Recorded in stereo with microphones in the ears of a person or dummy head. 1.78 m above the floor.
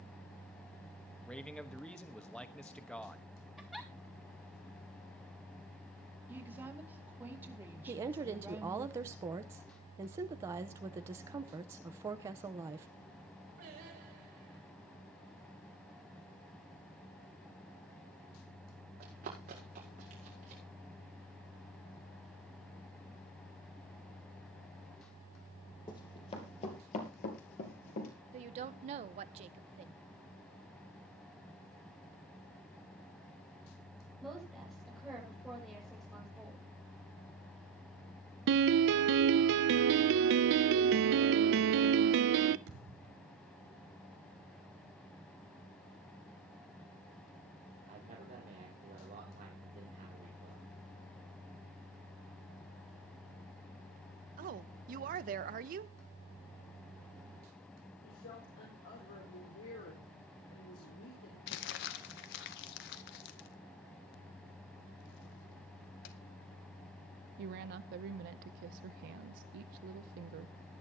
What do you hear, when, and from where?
1.3 s a man speaking: 5° left (ahead or behind), 1.1 m
3.6 s a giggle: 5° left (ahead or behind), 0.9 m
6.3 s a woman speaking: 15° right (ahead or behind), 2.5 m
7.9 s a woman speaking: 15° right (ahead or behind), 0.8 m
13.6 s singing: 55° right (ahead or behind), 3.5 m
19.0 s running footsteps: 50° right (ahead or behind), 6.5 m; by 20.6 s 45° right (ahead or behind), 7 m
25.9 s running footsteps: 25° left (ahead or behind), 3 m; by 28.1 s 45° left (ahead or behind), 3 m
28.3 s a woman speaking: 40° right (ahead or behind), 0.8 m
34.2 s a woman speaking: 5° right (ahead or behind), 6.5 m
38.5 s a piano: 65° right (ahead or behind), 0.6 m
42.7 s a thud: 70° right (ahead or behind), 5 m
47.9 s a man speaking: 50° right (ahead or behind), 3 m
54.4 s a woman speaking: 50° right (ahead or behind), 0.7 m
58.0 s a woman speaking: 80° left, 4.5 m
61.5 s crumpling: 55° left (ahead or behind), 0.9 m
67.4 s a woman speaking: 50° right (ahead or behind), 0.6 m